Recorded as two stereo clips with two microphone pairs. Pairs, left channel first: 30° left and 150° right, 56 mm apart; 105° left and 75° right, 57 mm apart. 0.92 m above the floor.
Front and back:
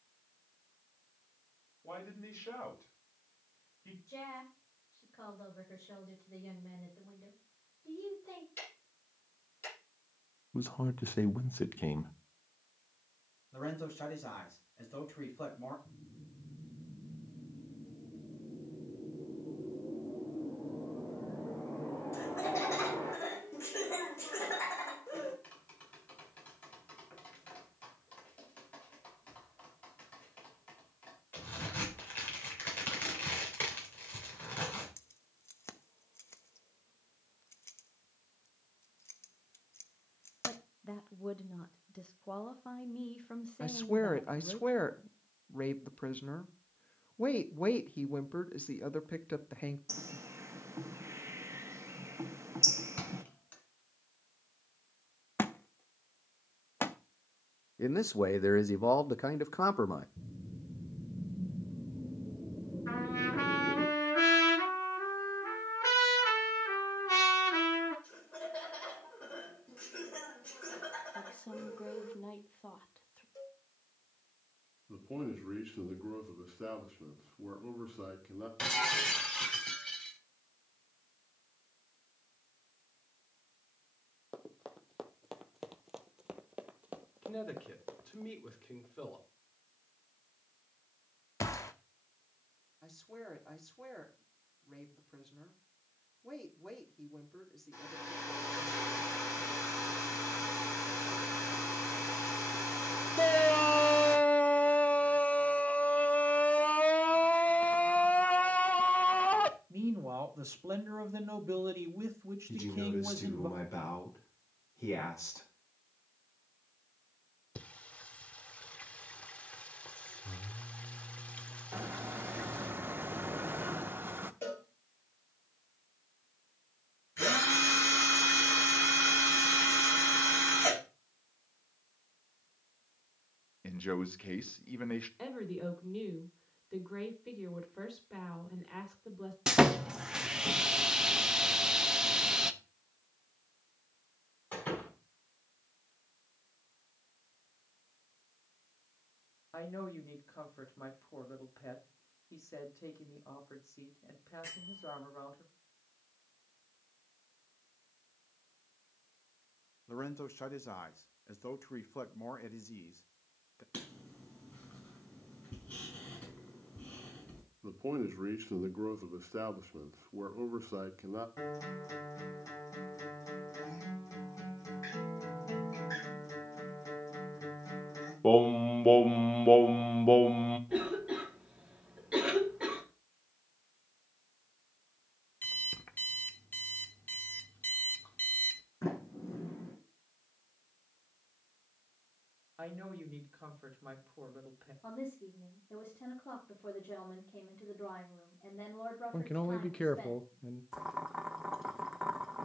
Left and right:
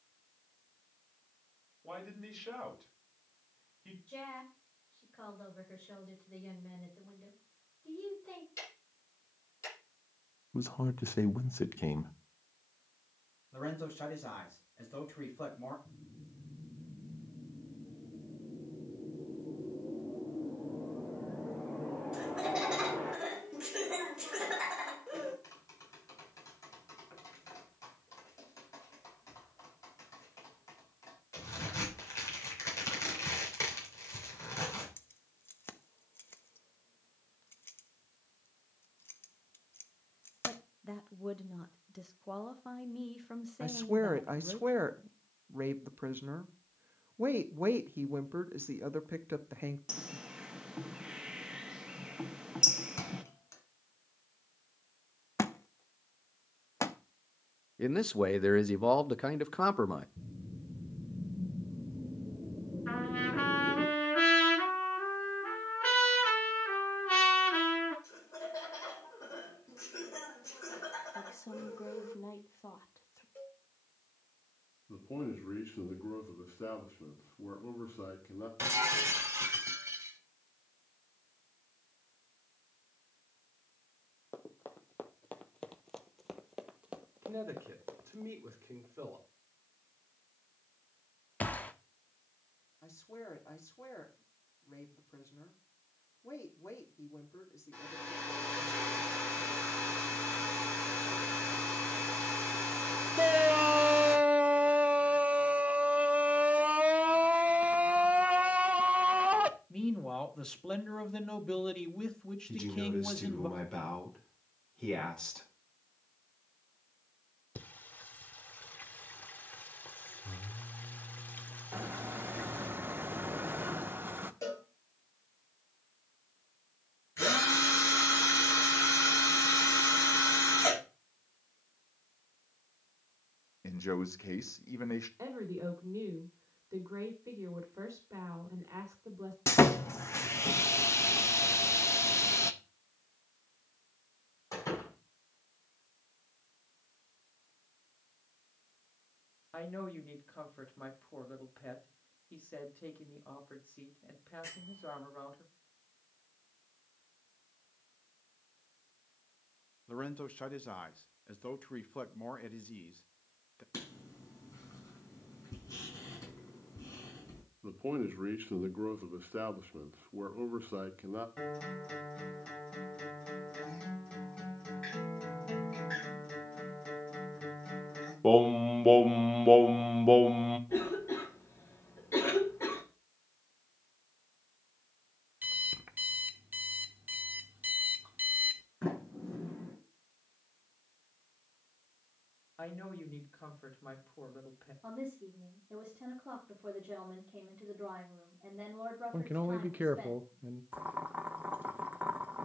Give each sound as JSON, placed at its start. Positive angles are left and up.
{"t": 1.8, "sound": "a man speaking", "azimuth_deg": 10, "distance_m": 3.5}
{"t": 4.1, "sound": "a woman speaking", "azimuth_deg": 40, "distance_m": 4.5}
{"t": 8.6, "sound": "ticking", "azimuth_deg": 75, "distance_m": 8.0}
{"t": 10.5, "sound": "a man speaking", "azimuth_deg": 75, "distance_m": 0.6}
{"t": 13.5, "sound": "a man speaking", "azimuth_deg": 65, "distance_m": 5.0}
{"t": 15.8, "sound": "a whoosh", "azimuth_deg": 50, "distance_m": 6.5}
{"t": 22.1, "sound": "laughter", "azimuth_deg": 0, "distance_m": 3.5}
{"t": 25.4, "sound": "tapping", "azimuth_deg": 90, "distance_m": 4.5}
{"t": 31.3, "sound": "a crack", "azimuth_deg": 80, "distance_m": 3.5}
{"t": 35.0, "sound": "keys jangling", "azimuth_deg": 65, "distance_m": 0.6}
{"t": 40.5, "sound": "a woman speaking", "azimuth_deg": 10, "distance_m": 0.9}
{"t": 43.6, "sound": "a woman speaking", "azimuth_deg": -30, "distance_m": 0.7}
{"t": 49.9, "sound": "a bird", "azimuth_deg": -150, "distance_m": 0.9}
{"t": 53.0, "sound": "a thud", "azimuth_deg": 90, "distance_m": 1.6}
{"t": 55.4, "sound": "a thud", "azimuth_deg": 80, "distance_m": 0.6}
{"t": 57.8, "sound": "a man speaking", "azimuth_deg": 30, "distance_m": 0.6}
{"t": 60.2, "sound": "a whoosh", "azimuth_deg": -60, "distance_m": 1.9}
{"t": 62.9, "sound": "a trumpet", "azimuth_deg": 35, "distance_m": 8.5}
{"t": 68.0, "sound": "laughter", "azimuth_deg": 95, "distance_m": 4.5}
{"t": 71.2, "sound": "a woman speaking", "azimuth_deg": 90, "distance_m": 1.5}
{"t": 73.3, "sound": "a cowbell", "azimuth_deg": 45, "distance_m": 3.0}
{"t": 74.9, "sound": "a man speaking", "azimuth_deg": 125, "distance_m": 2.5}
{"t": 78.6, "sound": "breaking glass", "azimuth_deg": -45, "distance_m": 2.5}
{"t": 84.3, "sound": "running footsteps", "azimuth_deg": 95, "distance_m": 1.3}
{"t": 87.2, "sound": "a man speaking", "azimuth_deg": -40, "distance_m": 2.5}
{"t": 91.4, "sound": "a gunshot", "azimuth_deg": 45, "distance_m": 0.7}
{"t": 92.8, "sound": "a woman speaking", "azimuth_deg": 115, "distance_m": 2.5}
{"t": 97.7, "sound": "a hair dryer", "azimuth_deg": 45, "distance_m": 7.5}
{"t": 103.2, "sound": "a shout", "azimuth_deg": -25, "distance_m": 0.6}
{"t": 109.7, "sound": "a man speaking", "azimuth_deg": 180, "distance_m": 1.3}
{"t": 112.5, "sound": "a man speaking", "azimuth_deg": 25, "distance_m": 3.5}
{"t": 117.5, "sound": "singing", "azimuth_deg": 80, "distance_m": 0.6}
{"t": 121.7, "sound": "a squeak", "azimuth_deg": -115, "distance_m": 0.6}
{"t": 124.4, "sound": "a cowbell", "azimuth_deg": 75, "distance_m": 7.5}
{"t": 127.2, "sound": "a drill", "azimuth_deg": 70, "distance_m": 5.5}
{"t": 133.6, "sound": "a man speaking", "azimuth_deg": 95, "distance_m": 0.8}
{"t": 135.2, "sound": "a woman speaking", "azimuth_deg": -60, "distance_m": 1.8}
{"t": 139.5, "sound": "sawing", "azimuth_deg": 135, "distance_m": 0.7}
{"t": 144.5, "sound": "a door slam", "azimuth_deg": 85, "distance_m": 5.5}
{"t": 149.5, "sound": "a woman speaking", "azimuth_deg": 45, "distance_m": 2.0}
{"t": 154.4, "sound": "a bell", "azimuth_deg": 75, "distance_m": 4.5}
{"t": 159.9, "sound": "a man speaking", "azimuth_deg": 45, "distance_m": 0.7}
{"t": 163.7, "sound": "writing", "azimuth_deg": 90, "distance_m": 5.5}
{"t": 167.6, "sound": "a man speaking", "azimuth_deg": -130, "distance_m": 1.0}
{"t": 171.4, "sound": "a guitar", "azimuth_deg": 35, "distance_m": 5.5}
{"t": 178.2, "sound": "singing", "azimuth_deg": 15, "distance_m": 0.7}
{"t": 180.7, "sound": "a cough", "azimuth_deg": 140, "distance_m": 1.8}
{"t": 185.4, "sound": "an alarm clock", "azimuth_deg": -25, "distance_m": 0.8}
{"t": 188.8, "sound": "a sliding door", "azimuth_deg": 35, "distance_m": 8.0}
{"t": 192.6, "sound": "a woman speaking", "azimuth_deg": 150, "distance_m": 2.5}
{"t": 194.8, "sound": "a woman speaking", "azimuth_deg": -10, "distance_m": 2.5}
{"t": 199.1, "sound": "a man speaking", "azimuth_deg": -40, "distance_m": 0.6}
{"t": 200.7, "sound": "boiling", "azimuth_deg": -80, "distance_m": 1.0}